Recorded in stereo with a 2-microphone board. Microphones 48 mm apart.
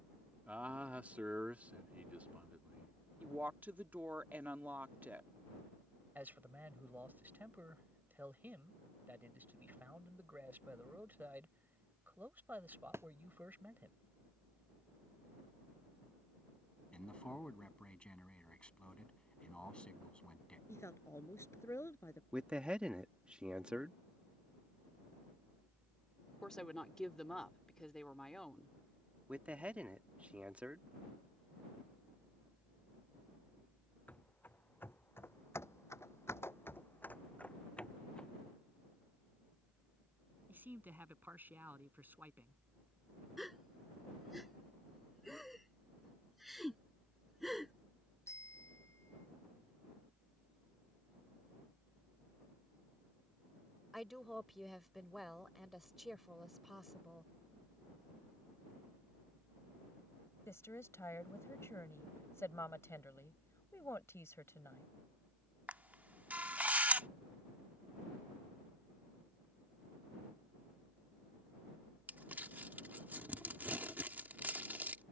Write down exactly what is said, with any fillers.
Ah, sir, said he despondently. He walked to the door and unlocked it. As for the man who lost his temper, tell him that it is to be found in the grass by the roadside, close by the spot where you first met him. Then the forward rep ray generator exploded, and all signals went dead. He felt almost thrilled by the... With the head in it, she answered. Of course, I would not give them up, because they were my own. With the head in it, she answered. He seemed to have a partiality for swiping. I do hope you have been well and as cheerful as possible. Sister is tired with her journey, said Mama tenderly. We won't tease her tonight.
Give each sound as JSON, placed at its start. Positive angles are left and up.
{"t": 0.5, "sound": "a man speaking", "side_deg": -30}
{"t": 3.2, "sound": "a woman speaking", "side_deg": -40}
{"t": 6.2, "sound": "a man speaking", "side_deg": -40}
{"t": 12.9, "sound": "a thud", "side_deg": -60}
{"t": 16.9, "sound": "a man speaking", "side_deg": 20}
{"t": 20.7, "sound": "a woman speaking", "side_deg": 70}
{"t": 22.3, "sound": "a man speaking", "side_deg": -20}
{"t": 26.4, "sound": "a woman speaking", "side_deg": 10}
{"t": 29.3, "sound": "a man speaking", "side_deg": -30}
{"t": 34.1, "sound": "running footsteps", "side_deg": 35}
{"t": 40.5, "sound": "a man speaking", "side_deg": -40}
{"t": 43.4, "sound": "a gasp", "side_deg": 0}
{"t": 48.3, "sound": "a bicycle bell", "side_deg": 70}
{"t": 53.9, "sound": "a woman speaking", "side_deg": -5}
{"t": 60.5, "sound": "a woman speaking", "side_deg": 65}
{"t": 65.7, "sound": "a camera shutter", "side_deg": -35}
{"t": 72.1, "sound": "crumpling", "side_deg": -40}